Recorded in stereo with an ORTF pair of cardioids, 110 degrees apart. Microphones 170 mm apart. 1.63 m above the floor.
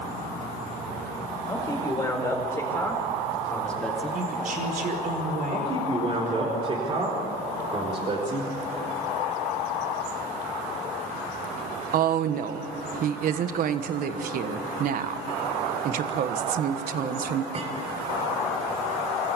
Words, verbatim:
I'll keep you wound up, TikTok. Promise, Betsy. You can choose your own way. I'll keep you wound up, TikTok. Promise, Betsy. Oh no, he isn't going to live here now, interposed smooth tones from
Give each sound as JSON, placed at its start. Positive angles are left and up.
{"t": 1.5, "sound": "a man speaking", "azimuth_deg": 20, "distance_m": 7.0}
{"t": 4.1, "sound": "a woman speaking", "azimuth_deg": -55, "distance_m": 5.0}
{"t": 5.5, "sound": "a man speaking", "azimuth_deg": -30, "distance_m": 4.5}
{"t": 11.9, "sound": "a woman speaking", "azimuth_deg": -55, "distance_m": 1.3}
{"t": 17.5, "sound": "a thud", "azimuth_deg": -40, "distance_m": 3.5}